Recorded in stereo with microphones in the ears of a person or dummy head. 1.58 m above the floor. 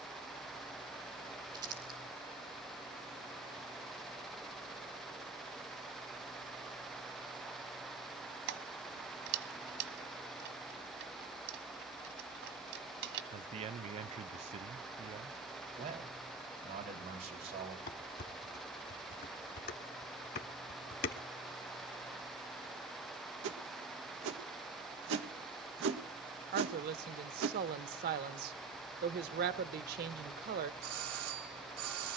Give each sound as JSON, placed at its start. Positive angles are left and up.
{"t": 1.5, "sound": "crumpling", "side_deg": -20, "distance_m": 4.0}
{"t": 8.5, "sound": "keys jangling", "side_deg": -65, "distance_m": 2.0}
{"t": 13.3, "sound": "a man speaking", "side_deg": -30, "distance_m": 0.5}
{"t": 15.8, "sound": "a man speaking", "side_deg": -40, "distance_m": 4.0}
{"t": 17.9, "sound": "dishes clattering", "side_deg": 55, "distance_m": 2.5}
{"t": 23.4, "sound": "a whoosh", "side_deg": -70, "distance_m": 1.7}
{"t": 26.5, "sound": "a woman speaking", "side_deg": -55, "distance_m": 1.4}
{"t": 30.8, "sound": "a doorbell", "side_deg": -85, "distance_m": 3.0}